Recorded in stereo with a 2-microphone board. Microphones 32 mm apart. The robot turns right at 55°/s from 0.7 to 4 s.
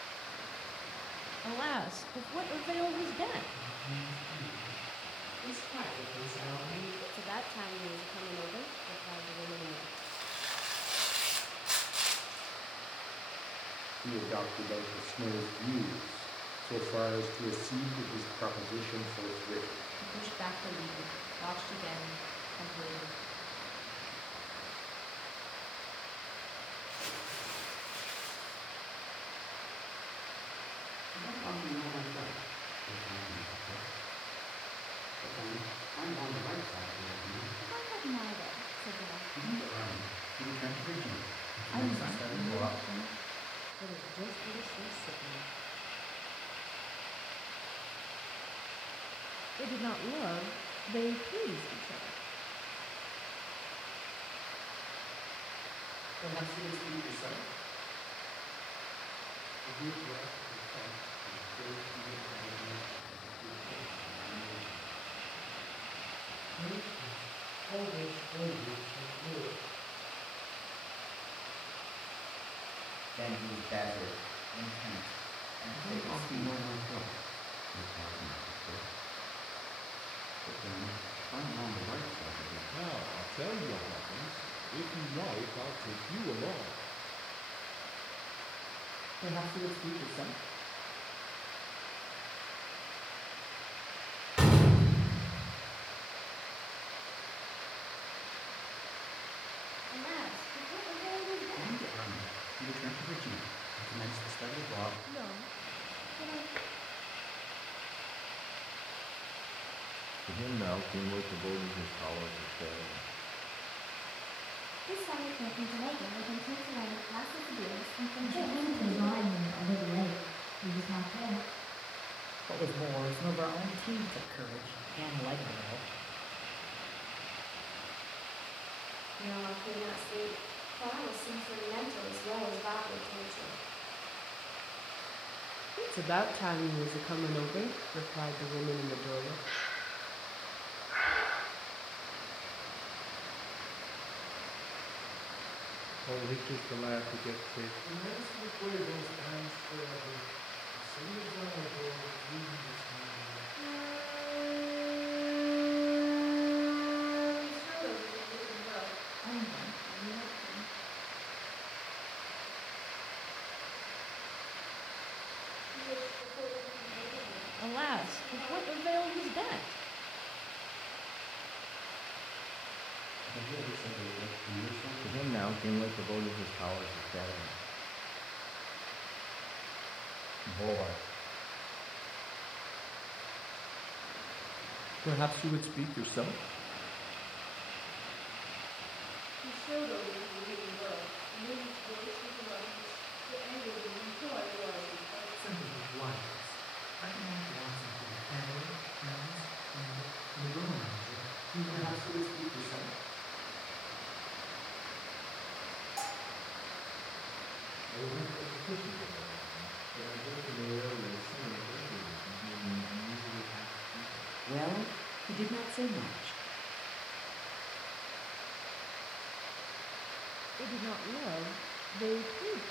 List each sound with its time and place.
1.4 s a woman speaking: 130° left, 0.6 m; by 3.4 s 120° right, 0.6 m
3.5 s a man speaking: 25° left (ahead or behind), 3.5 m; by 4.8 s centre (ahead or behind), 3.5 m
5.4 s a woman speaking: 45° left (ahead or behind), 4 m
7.0 s a woman speaking: 30° left (ahead or behind), 0.7 m
10.0 s tearing paper: 20° right (ahead or behind), 1.4 m
14.0 s a man speaking: 20° right (ahead or behind), 1.3 m
20.0 s a woman speaking: 20° left (ahead or behind), 1.4 m
26.9 s crumpling: 25° left (ahead or behind), 5 m
31.1 s a man speaking: 20° left (ahead or behind), 4 m
37.6 s a woman speaking: 55° right (ahead or behind), 1.1 m
39.4 s a man speaking: 55° left (ahead or behind), 1.9 m
41.7 s a woman speaking: 15° left (ahead or behind), 0.8 m
43.8 s a woman speaking: 20° right (ahead or behind), 1.1 m
49.6 s a woman speaking: 55° left (ahead or behind), 0.6 m
56.2 s a man speaking: 20° left (ahead or behind), 3.5 m
59.6 s a man speaking: 80° left, 2.5 m
66.6 s a man speaking: 25° left (ahead or behind), 4.5 m
73.2 s a man speaking: 70° right (ahead or behind), 2 m
75.7 s a man speaking: 50° left (ahead or behind), 1.5 m
82.7 s a man speaking: centre (ahead or behind), 0.8 m
89.2 s a man speaking: 55° left (ahead or behind), 1.0 m
94.4 s a door slam: 15° right (ahead or behind), 3 m
99.9 s a woman speaking: 50° right (ahead or behind), 2.5 m
101.6 s a man speaking: 15° left (ahead or behind), 1.3 m
105.1 s a woman speaking: 15° right (ahead or behind), 0.9 m
106.5 s tapping: 35° right (ahead or behind), 0.9 m
110.3 s a man speaking: 30° right (ahead or behind), 1.0 m
114.9 s a woman speaking: 35° right (ahead or behind), 1.5 m
118.2 s a woman speaking: 20° left (ahead or behind), 4.5 m
122.5 s a man speaking: 75° right (ahead or behind), 1.1 m
129.2 s a woman speaking: 15° right (ahead or behind), 3 m
135.8 s a woman speaking: 45° left (ahead or behind), 0.8 m
139.5 s breathing: 10° left (ahead or behind), 0.6 m
146.1 s a man speaking: 50° left (ahead or behind), 0.7 m
147.8 s a man speaking: centre (ahead or behind), 4.5 m
153.6 s a flute: 10° left (ahead or behind), 3 m
157.4 s a woman speaking: 45° left (ahead or behind), 3.5 m
159.2 s a woman speaking: 65° left (ahead or behind), 2 m
165.7 s a woman speaking: 35° left (ahead or behind), 3.5 m
167.6 s a woman speaking: 25° right (ahead or behind), 0.8 m
173.3 s a man speaking: 25° left (ahead or behind), 1.8 m
175.0 s a man speaking: 30° left (ahead or behind), 0.7 m
180.5 s a man speaking: 65° left (ahead or behind), 0.8 m
185.0 s a man speaking: 55° left (ahead or behind), 0.7 m
189.4 s a woman speaking: 10° left (ahead or behind), 2.5 m
195.4 s a man speaking: 60° left (ahead or behind), 2 m
201.7 s a man speaking: 35° left (ahead or behind), 3.5 m
206.0 s a bell: 5° left (ahead or behind), 1.9 m
207.9 s a man speaking: 20° left (ahead or behind), 5.5 m
214.5 s a woman speaking: 20° right (ahead or behind), 1.1 m
220.6 s a woman speaking: 45° right (ahead or behind), 0.6 m